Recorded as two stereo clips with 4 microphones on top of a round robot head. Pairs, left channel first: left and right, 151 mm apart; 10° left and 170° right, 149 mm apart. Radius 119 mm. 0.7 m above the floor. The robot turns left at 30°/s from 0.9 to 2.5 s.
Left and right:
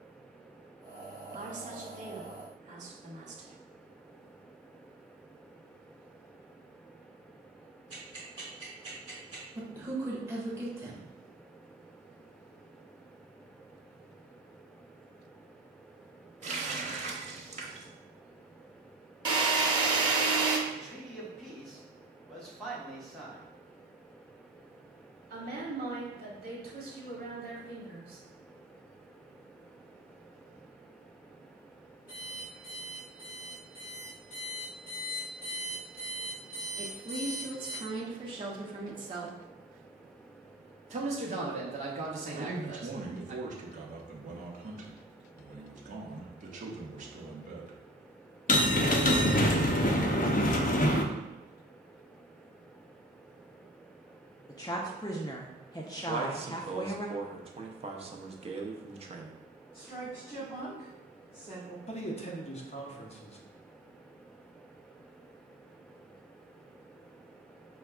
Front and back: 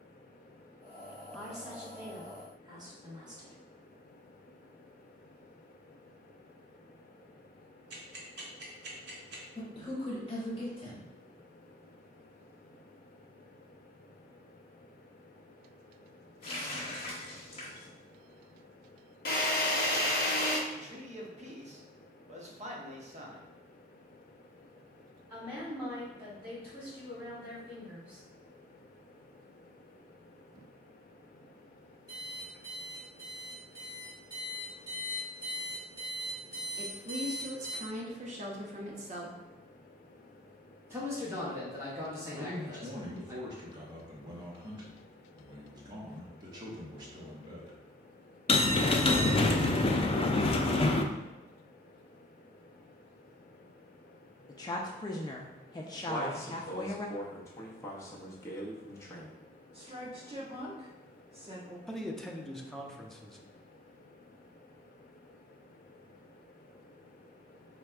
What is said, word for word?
What is such a favor? Asked the master. But who could ever get them? Finally signed. A man might, but they twist you around their fingers. It flees to its kind for shelter from itself. Tell Mister Donovan that I've gone to Saint Agatha's. This morning, the forester got up and went out hunting. When he was gone, the children were still in bed. The trapped prisoner had shot us halfway around. twenty-five summers gaily from the train. Striped chipmunk? Simple. But he attended his conferences.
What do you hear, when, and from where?
1.3 s a woman speaking: 80° right, 1.0 m; by 3.6 s 115° right, 1.0 m
7.9 s ticking: 155° right, 0.8 m
9.6 s a man speaking: 25° right, 1.4 m
16.4 s a running tap: 50° right, 1.0 m
19.2 s a drill: 30° right, 0.9 m
20.7 s a man speaking: 175° left, 1.0 m
25.3 s a woman speaking: 90° right, 1.4 m
32.1 s an alarm clock: 120° left, 1.6 m
36.8 s a woman speaking: 140° right, 0.7 m
40.9 s a man speaking: 105° right, 0.8 m
42.4 s a man speaking: 110° right, 0.8 m
48.5 s a bell: 60° left, 0.5 m
54.5 s a woman speaking: 50° left, 0.5 m
56.1 s a man speaking: 55° right, 0.7 m
59.7 s a woman speaking: 140° left, 1.6 m
61.9 s a man speaking: 95° left, 0.7 m